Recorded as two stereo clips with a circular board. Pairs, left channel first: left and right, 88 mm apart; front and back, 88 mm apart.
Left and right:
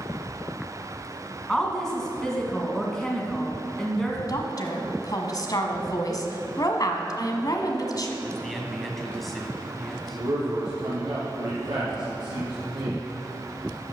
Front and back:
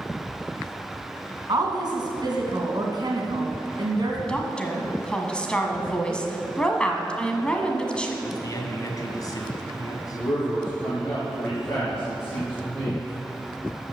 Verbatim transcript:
All this is physical or chemical, and your doctor, called a startled voice. Row out, I am right under the tree. The enemy entered the city. The river was coming up pretty fast, it seems to me.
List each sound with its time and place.
1.5 s a woman speaking: 175° left, 2.5 m
4.3 s a woman speaking: 75° left, 1.6 m
8.2 s a man speaking: 5° left, 1.8 m
10.1 s a man speaking: 60° right, 3 m